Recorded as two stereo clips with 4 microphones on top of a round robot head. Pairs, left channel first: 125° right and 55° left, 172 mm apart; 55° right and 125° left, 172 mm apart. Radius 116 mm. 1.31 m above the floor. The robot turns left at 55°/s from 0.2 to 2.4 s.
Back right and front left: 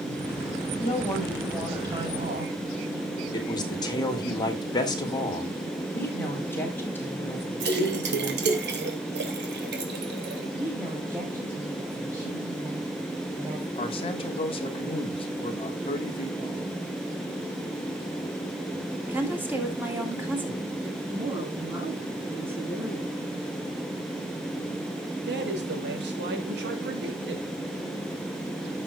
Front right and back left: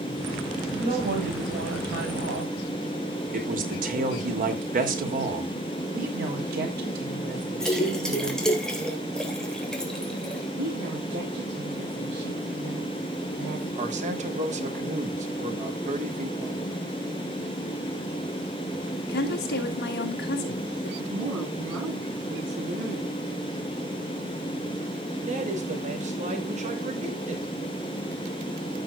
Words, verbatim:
No wonder he wanted time off. It was the tale he liked best of all. We have no objection to him as a cheerleader. Our Santa Rosa canoes were about thirty feet long. Can I stay with my young cousin? That is the landslide which I predicted.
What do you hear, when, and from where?
0.7 s a woman speaking: 175° right, 5 m; by 2.6 s 95° left, 5 m
3.3 s a man speaking: 170° left, 3 m
5.9 s a woman speaking: 155° left, 4.5 m
7.6 s a splash: 30° left, 2.5 m
10.6 s a woman speaking: 130° left, 3.5 m
13.8 s a man speaking: 175° left, 1.9 m
19.1 s a woman speaking: 25° right, 3 m
21.0 s a woman speaking: 135° left, 9.5 m
25.2 s a man speaking: 75° left, 3 m